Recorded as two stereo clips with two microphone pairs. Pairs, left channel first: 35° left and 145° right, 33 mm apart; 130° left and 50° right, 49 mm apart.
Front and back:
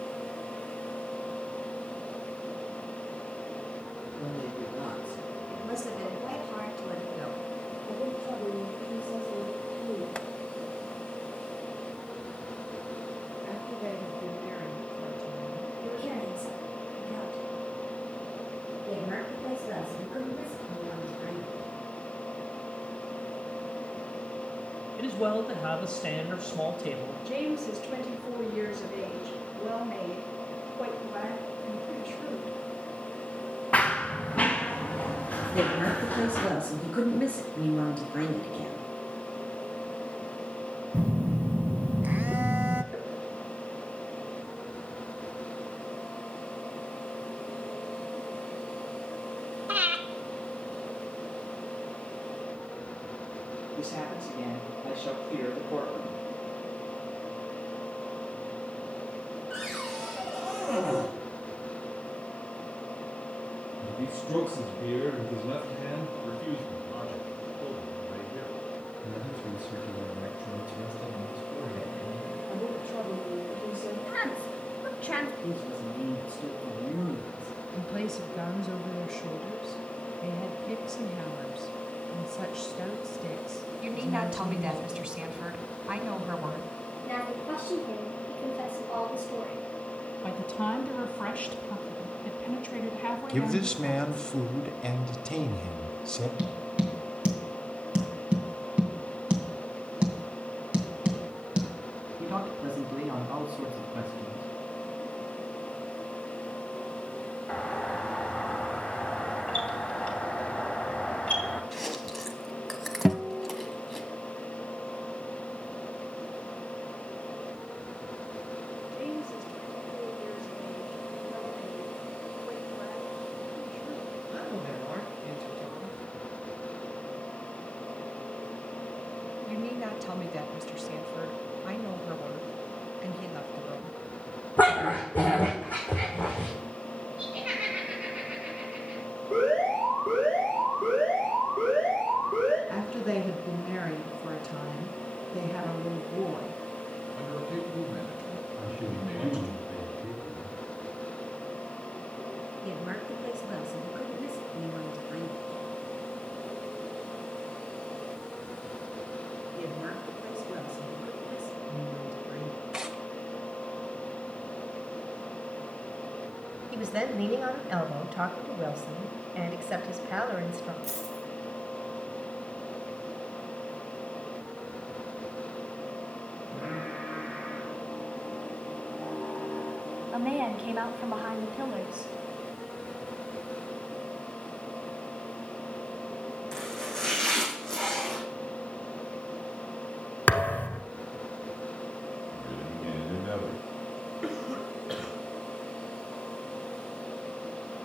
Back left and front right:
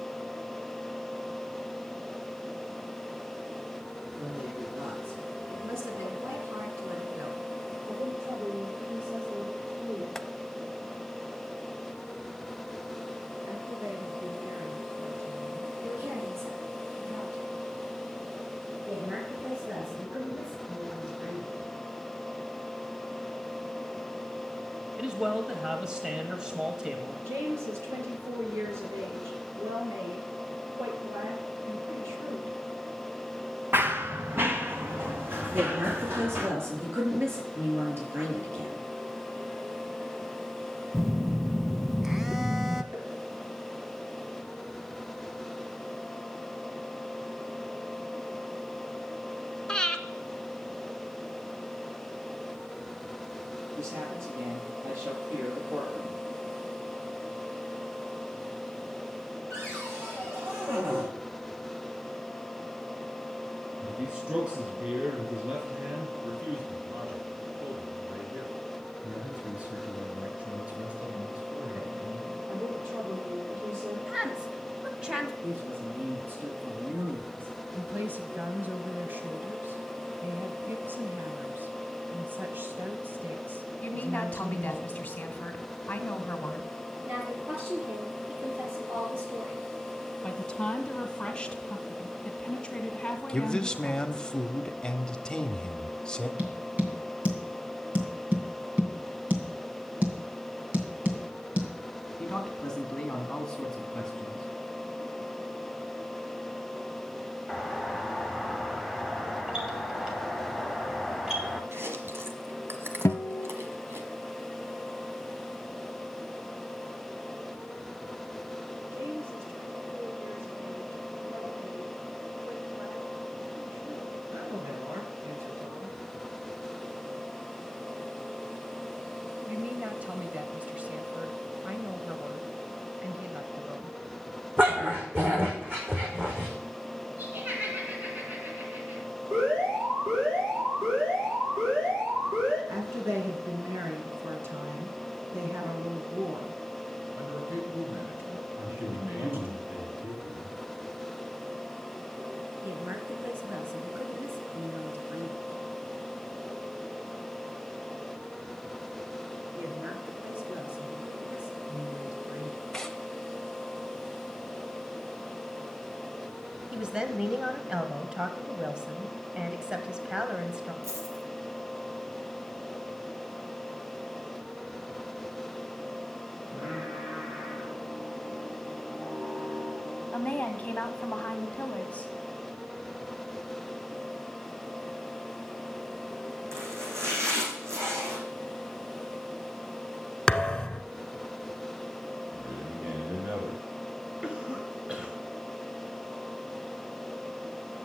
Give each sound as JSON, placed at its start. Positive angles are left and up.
{"t": 4.2, "sound": "a man speaking", "azimuth_deg": -10, "distance_m": 6.5}
{"t": 5.5, "sound": "a woman speaking", "azimuth_deg": -55, "distance_m": 4.0}
{"t": 7.9, "sound": "a woman speaking", "azimuth_deg": -5, "distance_m": 8.5}
{"t": 10.2, "sound": "boiling", "azimuth_deg": 60, "distance_m": 0.5}
{"t": 13.4, "sound": "a woman speaking", "azimuth_deg": -35, "distance_m": 5.0}
{"t": 15.8, "sound": "a woman speaking", "azimuth_deg": -15, "distance_m": 8.5}
{"t": 18.9, "sound": "a woman speaking", "azimuth_deg": 5, "distance_m": 5.5}
{"t": 25.0, "sound": "a man speaking", "azimuth_deg": 15, "distance_m": 1.1}
{"t": 27.2, "sound": "a woman speaking", "azimuth_deg": -40, "distance_m": 4.5}
{"t": 33.7, "sound": "running footsteps", "azimuth_deg": -15, "distance_m": 1.1}
{"t": 35.5, "sound": "a woman speaking", "azimuth_deg": -20, "distance_m": 5.5}
{"t": 40.9, "sound": "a phone buzzing", "azimuth_deg": -135, "distance_m": 0.8}
{"t": 42.9, "sound": "tapping", "azimuth_deg": -25, "distance_m": 4.5}
{"t": 49.7, "sound": "breathing", "azimuth_deg": -155, "distance_m": 1.3}
{"t": 53.8, "sound": "a man speaking", "azimuth_deg": -20, "distance_m": 8.0}
{"t": 59.5, "sound": "a cupboard door", "azimuth_deg": -40, "distance_m": 7.5}
{"t": 63.8, "sound": "a man speaking", "azimuth_deg": 15, "distance_m": 7.0}
{"t": 66.2, "sound": "a man speaking", "azimuth_deg": -15, "distance_m": 4.0}
{"t": 69.0, "sound": "a man speaking", "azimuth_deg": -105, "distance_m": 4.5}
{"t": 72.5, "sound": "a woman speaking", "azimuth_deg": -5, "distance_m": 8.5}
{"t": 74.1, "sound": "a woman speaking", "azimuth_deg": 20, "distance_m": 1.7}
{"t": 75.4, "sound": "a man speaking", "azimuth_deg": -5, "distance_m": 3.0}
{"t": 77.7, "sound": "a woman speaking", "azimuth_deg": -35, "distance_m": 1.2}
{"t": 83.8, "sound": "a woman speaking", "azimuth_deg": 180, "distance_m": 2.5}
{"t": 87.0, "sound": "a woman speaking", "azimuth_deg": -5, "distance_m": 5.5}
{"t": 90.2, "sound": "a woman speaking", "azimuth_deg": 60, "distance_m": 1.6}
{"t": 93.3, "sound": "a man speaking", "azimuth_deg": 75, "distance_m": 1.0}
{"t": 96.4, "sound": "tapping", "azimuth_deg": -95, "distance_m": 2.5}
{"t": 102.2, "sound": "a man speaking", "azimuth_deg": -155, "distance_m": 2.5}
{"t": 107.5, "sound": "a doorbell", "azimuth_deg": 15, "distance_m": 2.5}
{"t": 111.7, "sound": "chewing", "azimuth_deg": -55, "distance_m": 1.4}
{"t": 113.0, "sound": "a guitar", "azimuth_deg": 125, "distance_m": 1.0}
{"t": 118.9, "sound": "a woman speaking", "azimuth_deg": -70, "distance_m": 4.0}
{"t": 124.3, "sound": "a man speaking", "azimuth_deg": -35, "distance_m": 4.5}
{"t": 129.5, "sound": "a woman speaking", "azimuth_deg": -55, "distance_m": 1.0}
{"t": 134.6, "sound": "a dog barking", "azimuth_deg": 0, "distance_m": 6.0}
{"t": 137.2, "sound": "laughter", "azimuth_deg": -95, "distance_m": 3.5}
{"t": 139.3, "sound": "an alarm", "azimuth_deg": -10, "distance_m": 10.0}
{"t": 142.7, "sound": "a woman speaking", "azimuth_deg": -40, "distance_m": 3.0}
{"t": 147.1, "sound": "a man speaking", "azimuth_deg": -90, "distance_m": 3.5}
{"t": 148.6, "sound": "a man speaking", "azimuth_deg": -95, "distance_m": 5.5}
{"t": 152.6, "sound": "a woman speaking", "azimuth_deg": -85, "distance_m": 2.5}
{"t": 159.6, "sound": "a woman speaking", "azimuth_deg": -100, "distance_m": 3.5}
{"t": 162.7, "sound": "tearing paper", "azimuth_deg": -165, "distance_m": 1.1}
{"t": 166.7, "sound": "a woman speaking", "azimuth_deg": -110, "distance_m": 1.4}
{"t": 170.8, "sound": "a dropped coin", "azimuth_deg": -55, "distance_m": 4.0}
{"t": 176.4, "sound": "singing", "azimuth_deg": 5, "distance_m": 8.5}
{"t": 180.1, "sound": "a woman speaking", "azimuth_deg": 180, "distance_m": 1.5}
{"t": 186.5, "sound": "chopping", "azimuth_deg": -30, "distance_m": 4.5}
{"t": 190.3, "sound": "a thud", "azimuth_deg": 55, "distance_m": 0.8}
{"t": 192.3, "sound": "a man speaking", "azimuth_deg": -5, "distance_m": 4.0}
{"t": 194.2, "sound": "a cough", "azimuth_deg": -75, "distance_m": 1.4}